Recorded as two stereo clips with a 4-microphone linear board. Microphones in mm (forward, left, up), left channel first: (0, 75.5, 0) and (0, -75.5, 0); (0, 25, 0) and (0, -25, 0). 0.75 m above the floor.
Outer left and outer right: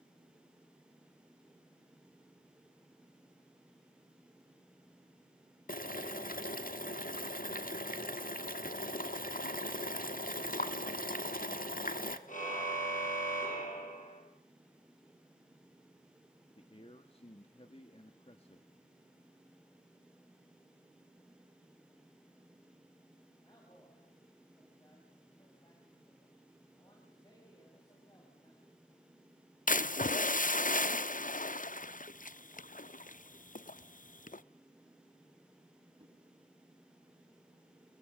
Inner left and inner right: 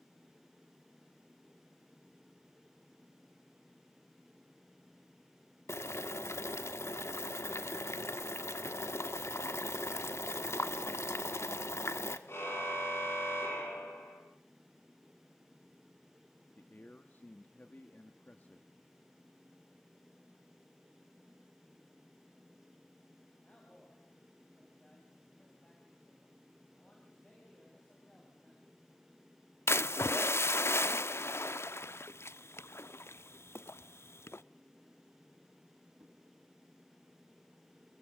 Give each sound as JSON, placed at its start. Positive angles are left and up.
{"t": 5.7, "sound": "boiling", "side_deg": 65, "distance_m": 1.6}
{"t": 12.3, "sound": "a car horn", "side_deg": 60, "distance_m": 10.0}
{"t": 16.6, "sound": "a man speaking", "side_deg": 40, "distance_m": 1.2}
{"t": 23.4, "sound": "a man speaking", "side_deg": 30, "distance_m": 6.5}
{"t": 29.7, "sound": "a splash", "side_deg": 60, "distance_m": 0.5}
{"t": 36.0, "sound": "a whoosh", "side_deg": -30, "distance_m": 4.5}